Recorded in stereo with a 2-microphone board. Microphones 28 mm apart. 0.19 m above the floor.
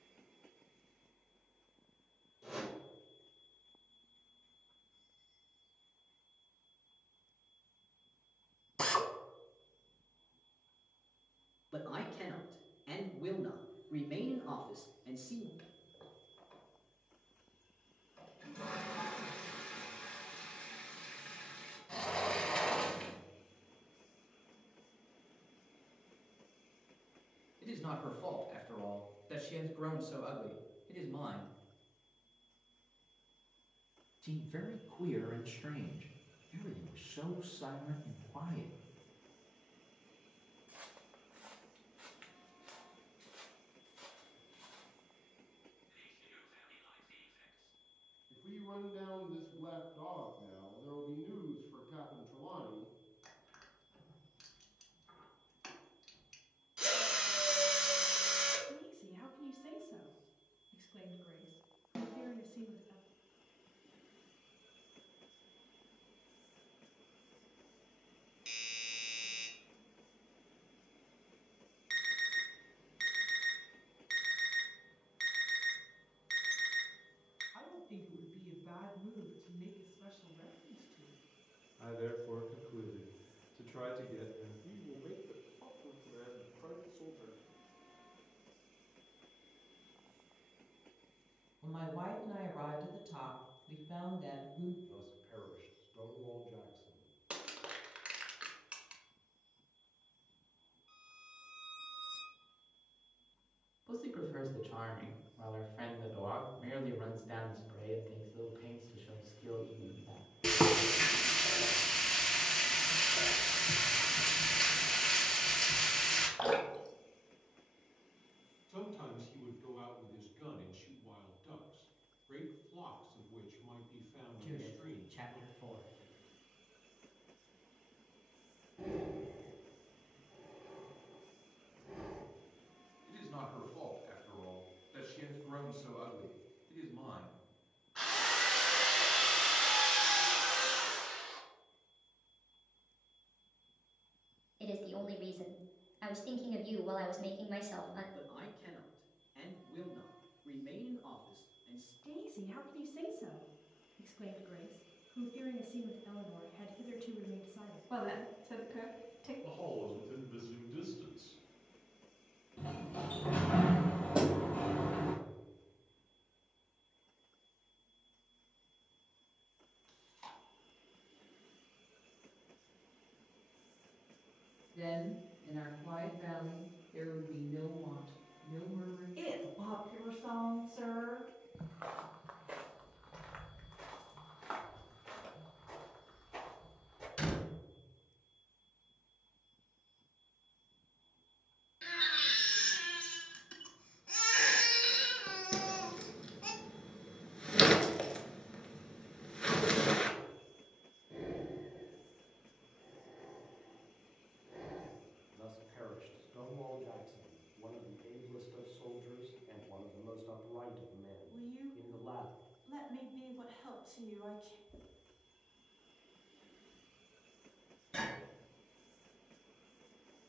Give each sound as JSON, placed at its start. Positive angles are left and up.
{"t": 2.4, "sound": "a whoosh", "side_deg": -10, "distance_m": 1.7}
{"t": 8.8, "sound": "a drill", "side_deg": 35, "distance_m": 0.5}
{"t": 11.7, "sound": "a man speaking", "side_deg": 15, "distance_m": 1.7}
{"t": 15.6, "sound": "a toilet flushing", "side_deg": 45, "distance_m": 1.3}
{"t": 21.9, "sound": "a sliding door", "side_deg": 30, "distance_m": 0.6}
{"t": 27.6, "sound": "a man speaking", "side_deg": 10, "distance_m": 1.3}
{"t": 34.2, "sound": "a man speaking", "side_deg": 15, "distance_m": 1.0}
{"t": 40.7, "sound": "footsteps", "side_deg": -75, "distance_m": 0.7}
{"t": 45.9, "sound": "whispering", "side_deg": 0, "distance_m": 2.0}
{"t": 48.3, "sound": "a man speaking", "side_deg": 45, "distance_m": 1.5}
{"t": 53.2, "sound": "crushing", "side_deg": 0, "distance_m": 1.2}
{"t": 56.8, "sound": "a drill", "side_deg": -25, "distance_m": 0.9}
{"t": 58.7, "sound": "a woman speaking", "side_deg": 25, "distance_m": 1.1}
{"t": 62.0, "sound": "a snare drum", "side_deg": 0, "distance_m": 0.8}
{"t": 68.5, "sound": "a doorbell", "side_deg": -20, "distance_m": 1.8}
{"t": 71.9, "sound": "an alarm", "side_deg": 10, "distance_m": 0.9}
{"t": 77.5, "sound": "a woman speaking", "side_deg": -20, "distance_m": 1.8}
{"t": 81.8, "sound": "a man speaking", "side_deg": 10, "distance_m": 2.0}
{"t": 84.6, "sound": "a man speaking", "side_deg": 25, "distance_m": 1.1}
{"t": 91.6, "sound": "a woman speaking", "side_deg": -20, "distance_m": 1.6}
{"t": 94.8, "sound": "a man speaking", "side_deg": 0, "distance_m": 1.2}
{"t": 97.3, "sound": "crushing", "side_deg": -45, "distance_m": 0.8}
{"t": 100.9, "sound": "a violin", "side_deg": -30, "distance_m": 1.3}
{"t": 103.9, "sound": "a man speaking", "side_deg": 20, "distance_m": 1.7}
{"t": 110.4, "sound": "frying", "side_deg": 20, "distance_m": 0.7}
{"t": 116.4, "sound": "dripping", "side_deg": 30, "distance_m": 1.1}
{"t": 118.7, "sound": "a man speaking", "side_deg": 0, "distance_m": 1.6}
{"t": 124.4, "sound": "a man speaking", "side_deg": -30, "distance_m": 1.4}
{"t": 128.8, "sound": "breathing", "side_deg": -10, "distance_m": 1.1}
{"t": 133.1, "sound": "a man speaking", "side_deg": 25, "distance_m": 1.4}
{"t": 137.9, "sound": "a drill", "side_deg": 15, "distance_m": 2.0}
{"t": 144.6, "sound": "a woman speaking", "side_deg": -15, "distance_m": 1.1}
{"t": 148.1, "sound": "a man speaking", "side_deg": 10, "distance_m": 1.6}
{"t": 152.0, "sound": "a woman speaking", "side_deg": 35, "distance_m": 2.0}
{"t": 157.9, "sound": "a woman speaking", "side_deg": -25, "distance_m": 1.4}
{"t": 159.4, "sound": "a man speaking", "side_deg": -10, "distance_m": 1.7}
{"t": 162.6, "sound": "a sliding door", "side_deg": 70, "distance_m": 0.8}
{"t": 164.2, "sound": "a snare drum", "side_deg": -30, "distance_m": 1.1}
{"t": 169.9, "sound": "chewing", "side_deg": 20, "distance_m": 1.0}
{"t": 174.7, "sound": "a woman speaking", "side_deg": -5, "distance_m": 1.2}
{"t": 179.2, "sound": "a woman speaking", "side_deg": -25, "distance_m": 1.4}
{"t": 181.6, "sound": "footsteps", "side_deg": -75, "distance_m": 0.8}
{"t": 187.2, "sound": "a door slam", "side_deg": 40, "distance_m": 1.4}
{"t": 191.8, "sound": "a baby crying", "side_deg": 50, "distance_m": 0.8}
{"t": 195.5, "sound": "a whoosh", "side_deg": 25, "distance_m": 0.6}
{"t": 201.1, "sound": "breathing", "side_deg": -10, "distance_m": 1.5}
{"t": 205.3, "sound": "a man speaking", "side_deg": -20, "distance_m": 1.0}
{"t": 211.3, "sound": "a woman speaking", "side_deg": -10, "distance_m": 1.3}
{"t": 214.7, "sound": "knocking", "side_deg": 25, "distance_m": 2.5}